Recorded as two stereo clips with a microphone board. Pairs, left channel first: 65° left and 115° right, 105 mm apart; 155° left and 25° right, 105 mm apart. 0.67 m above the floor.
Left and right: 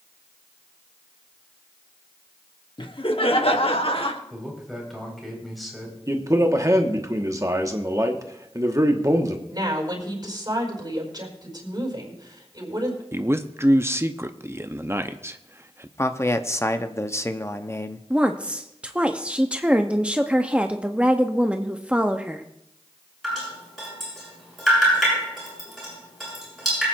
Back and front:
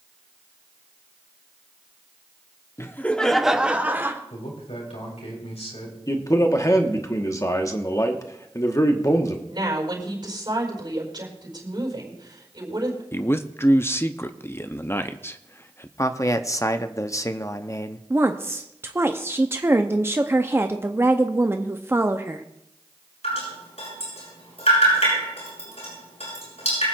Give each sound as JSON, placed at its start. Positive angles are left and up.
{"t": 2.8, "sound": "laughter", "azimuth_deg": 100, "distance_m": 1.0}
{"t": 4.3, "sound": "a man speaking", "azimuth_deg": 155, "distance_m": 4.0}
{"t": 6.1, "sound": "a man speaking", "azimuth_deg": -155, "distance_m": 1.1}
{"t": 9.5, "sound": "a woman speaking", "azimuth_deg": -65, "distance_m": 4.5}
{"t": 13.1, "sound": "a man speaking", "azimuth_deg": -155, "distance_m": 0.6}
{"t": 16.0, "sound": "a man speaking", "azimuth_deg": 115, "distance_m": 0.7}
{"t": 18.1, "sound": "a woman speaking", "azimuth_deg": -50, "distance_m": 0.6}
{"t": 23.2, "sound": "dripping", "azimuth_deg": 155, "distance_m": 7.5}